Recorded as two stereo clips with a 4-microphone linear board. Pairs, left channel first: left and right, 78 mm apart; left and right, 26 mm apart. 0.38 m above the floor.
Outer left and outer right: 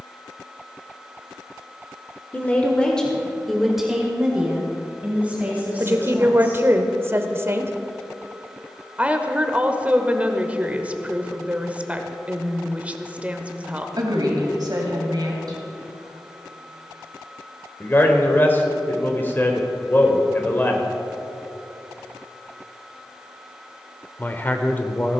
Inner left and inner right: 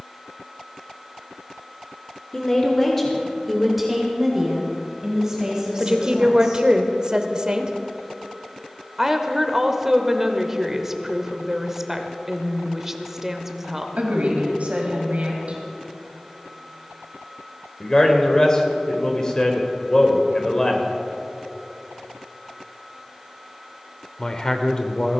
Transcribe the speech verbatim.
He laid a wager he would tame Libya in the space of Would you six keep your word months. true, says the saint? I have heard also of another curious proof of the respect in which this dance was held. Agreed, said Henriette. Regarding the rest, it will be said, woe and alas. My haggard and wild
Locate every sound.
2.3 s a woman speaking: 20° left (ahead or behind), 1.4 m; by 6.6 s 25° right (ahead or behind), 3.5 m
5.8 s a woman speaking: 35° right (ahead or behind), 0.9 m
9.0 s a woman speaking: 20° right (ahead or behind), 1.0 m
14.0 s a woman speaking: 60° right (ahead or behind), 2.5 m
17.8 s a man speaking: 25° left (ahead or behind), 1.5 m
24.2 s a man speaking: 25° left (ahead or behind), 0.9 m